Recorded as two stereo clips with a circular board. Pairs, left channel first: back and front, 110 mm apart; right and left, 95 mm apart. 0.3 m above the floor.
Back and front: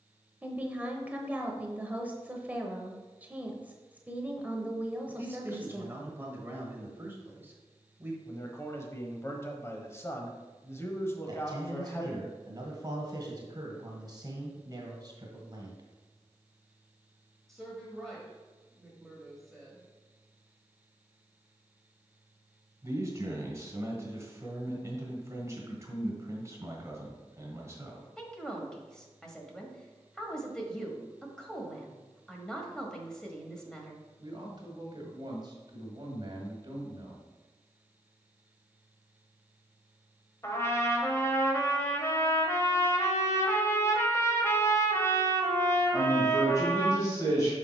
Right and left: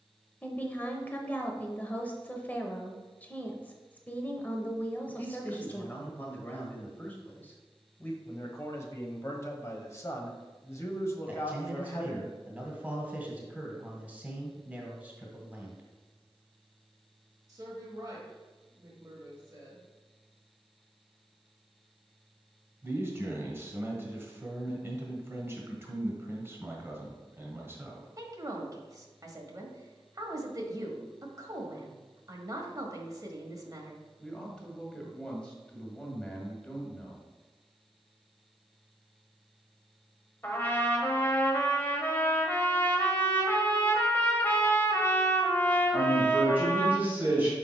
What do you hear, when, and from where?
0.4 s a woman speaking: 50° right, 0.9 m
5.1 s a man speaking: 45° right, 1.5 m
8.2 s a man speaking: 130° right, 1.2 m
11.3 s a man speaking: 20° left, 1.6 m
17.5 s a woman speaking: 95° left, 1.3 m
22.8 s a man speaking: 45° left, 1.6 m
28.2 s a woman speaking: 100° left, 1.2 m
34.2 s a man speaking: 15° right, 1.8 m
40.4 s a trumpet: 140° right, 1.0 m
45.9 s a woman speaking: 145° left, 1.6 m